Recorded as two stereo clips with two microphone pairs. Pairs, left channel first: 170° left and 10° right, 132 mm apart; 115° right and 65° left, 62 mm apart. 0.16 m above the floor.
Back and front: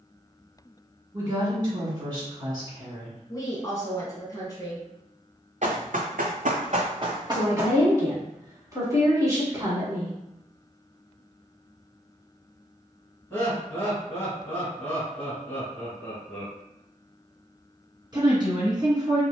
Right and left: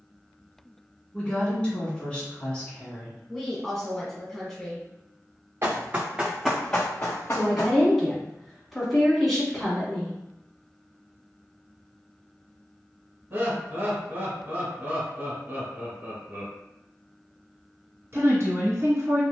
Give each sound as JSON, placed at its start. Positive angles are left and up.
{"t": 1.1, "sound": "a woman speaking", "azimuth_deg": -55, "distance_m": 1.7}
{"t": 3.3, "sound": "a woman speaking", "azimuth_deg": 170, "distance_m": 1.1}
{"t": 5.6, "sound": "running footsteps", "azimuth_deg": 20, "distance_m": 0.8}
{"t": 7.3, "sound": "a woman speaking", "azimuth_deg": -30, "distance_m": 1.2}
{"t": 13.3, "sound": "laughter", "azimuth_deg": 105, "distance_m": 1.6}
{"t": 18.1, "sound": "a woman speaking", "azimuth_deg": 40, "distance_m": 1.9}